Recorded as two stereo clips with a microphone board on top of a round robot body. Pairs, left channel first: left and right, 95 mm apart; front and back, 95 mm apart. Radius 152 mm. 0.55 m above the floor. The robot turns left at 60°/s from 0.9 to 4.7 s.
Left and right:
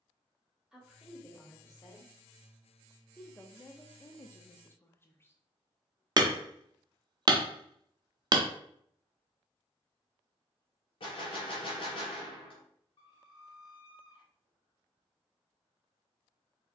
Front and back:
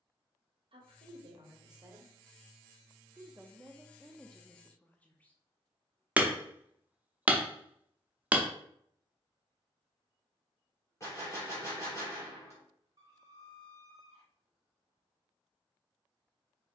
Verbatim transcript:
How free they are, he said. He's the living image of Missus Rogers.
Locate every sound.
0.7 s a woman speaking: 170° right, 1.5 m; by 2.1 s 115° left, 1.5 m
3.2 s a woman speaking: 150° left, 0.7 m; by 5.4 s 55° left, 0.7 m
6.2 s hammering: 110° right, 0.7 m
11.0 s a gunshot: 60° left, 1.5 m
13.0 s a squeak: 125° left, 0.6 m